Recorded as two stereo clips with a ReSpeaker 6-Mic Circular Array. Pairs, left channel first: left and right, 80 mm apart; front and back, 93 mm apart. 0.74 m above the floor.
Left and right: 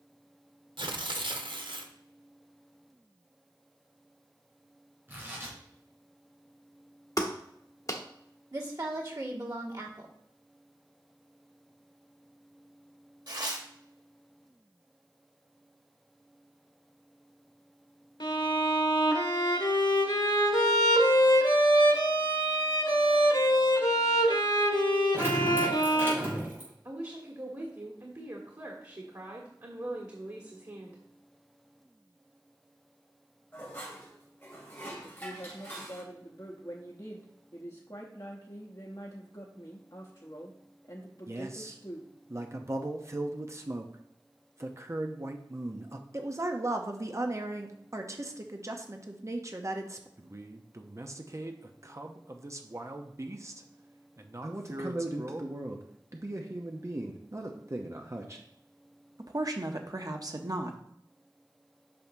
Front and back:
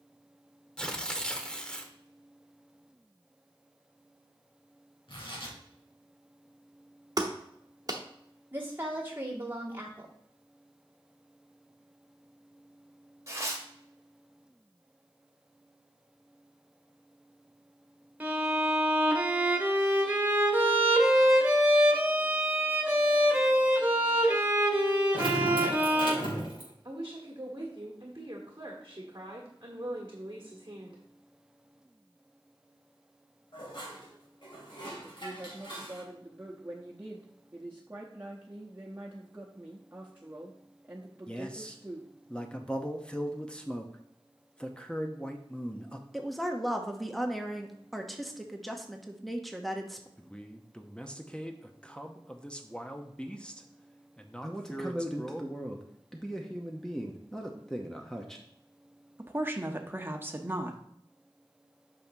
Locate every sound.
0.8 s tearing paper: 80° right, 0.8 m
5.1 s tearing paper: 25° right, 3.5 m
7.2 s a clap: 135° left, 0.9 m
8.5 s a woman speaking: 115° right, 1.9 m
13.3 s tearing paper: 125° right, 1.2 m
18.2 s a violin: 110° left, 1.0 m
25.1 s dripping: 25° right, 4 m
26.9 s a woman speaking: 130° right, 1.5 m
33.5 s dishes clattering: 25° left, 3 m
35.0 s a woman speaking: 110° left, 0.9 m
41.3 s a man speaking: 75° right, 0.7 m
46.1 s a woman speaking: 90° right, 0.8 m
50.2 s a man speaking: 75° right, 0.7 m
54.4 s a man speaking: 85° right, 0.8 m
59.2 s a woman speaking: 120° right, 0.9 m